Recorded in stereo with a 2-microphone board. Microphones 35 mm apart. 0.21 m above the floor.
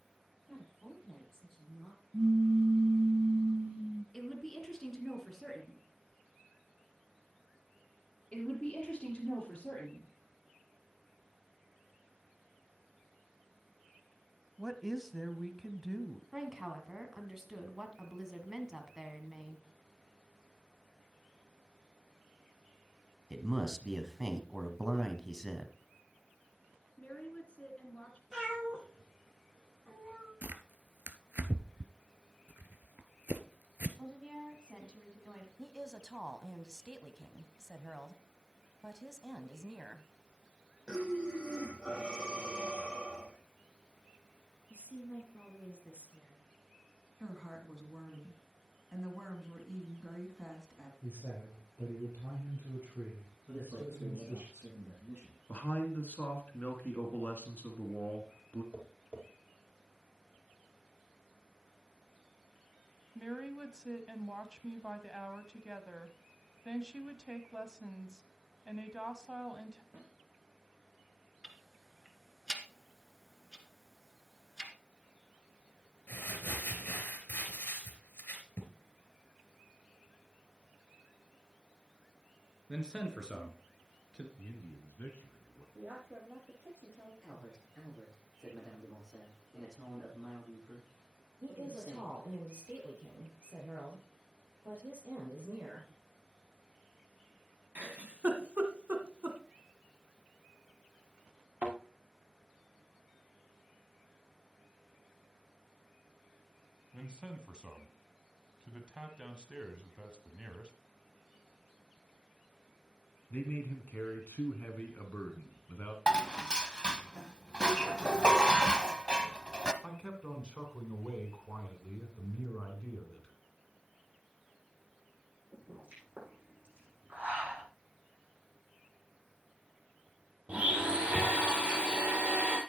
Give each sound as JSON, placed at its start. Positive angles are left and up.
{"t": 0.5, "sound": "a woman speaking", "side_deg": 5, "distance_m": 6.0}
{"t": 2.1, "sound": "a pop", "side_deg": -50, "distance_m": 1.5}
{"t": 4.1, "sound": "a woman speaking", "side_deg": 10, "distance_m": 3.0}
{"t": 8.3, "sound": "a woman speaking", "side_deg": 25, "distance_m": 5.0}
{"t": 14.6, "sound": "a woman speaking", "side_deg": -5, "distance_m": 1.0}
{"t": 16.3, "sound": "a woman speaking", "side_deg": -15, "distance_m": 2.0}
{"t": 23.3, "sound": "a man speaking", "side_deg": 5, "distance_m": 1.3}
{"t": 27.0, "sound": "a woman speaking", "side_deg": 35, "distance_m": 3.0}
{"t": 28.3, "sound": "a cat meowing", "side_deg": -15, "distance_m": 7.0}
{"t": 30.4, "sound": "tearing paper", "side_deg": -70, "distance_m": 0.8}
{"t": 34.0, "sound": "a woman speaking", "side_deg": -25, "distance_m": 1.8}
{"t": 35.6, "sound": "a woman speaking", "side_deg": -5, "distance_m": 1.1}
{"t": 40.9, "sound": "breathing", "side_deg": -25, "distance_m": 6.0}
{"t": 44.7, "sound": "a woman speaking", "side_deg": 50, "distance_m": 2.5}
{"t": 47.2, "sound": "a woman speaking", "side_deg": 10, "distance_m": 2.0}
{"t": 51.0, "sound": "a man speaking", "side_deg": -70, "distance_m": 4.0}
{"t": 53.5, "sound": "a man speaking", "side_deg": -60, "distance_m": 8.0}
{"t": 55.5, "sound": "a man speaking", "side_deg": 50, "distance_m": 2.0}
{"t": 58.7, "sound": "tapping", "side_deg": -40, "distance_m": 5.0}
{"t": 63.1, "sound": "a woman speaking", "side_deg": -20, "distance_m": 1.0}
{"t": 69.9, "sound": "a snare drum", "side_deg": -60, "distance_m": 5.0}
{"t": 71.4, "sound": "ticking", "side_deg": -5, "distance_m": 1.6}
{"t": 76.1, "sound": "crumpling", "side_deg": 65, "distance_m": 3.5}
{"t": 82.7, "sound": "a man speaking", "side_deg": 20, "distance_m": 2.5}
{"t": 84.4, "sound": "a man speaking", "side_deg": 60, "distance_m": 1.9}
{"t": 85.8, "sound": "a woman speaking", "side_deg": -60, "distance_m": 7.0}
{"t": 87.2, "sound": "a man speaking", "side_deg": -5, "distance_m": 7.0}
{"t": 91.4, "sound": "a woman speaking", "side_deg": -60, "distance_m": 5.5}
{"t": 97.8, "sound": "a giggle", "side_deg": -50, "distance_m": 1.8}
{"t": 101.6, "sound": "a thud", "side_deg": -55, "distance_m": 4.0}
{"t": 106.9, "sound": "a man speaking", "side_deg": -30, "distance_m": 1.4}
{"t": 113.3, "sound": "a man speaking", "side_deg": 50, "distance_m": 1.9}
{"t": 116.1, "sound": "dishes clattering", "side_deg": 25, "distance_m": 0.8}
{"t": 119.8, "sound": "a man speaking", "side_deg": 25, "distance_m": 2.5}
{"t": 125.5, "sound": "a pop", "side_deg": -55, "distance_m": 7.5}
{"t": 130.5, "sound": "a blender", "side_deg": -35, "distance_m": 2.5}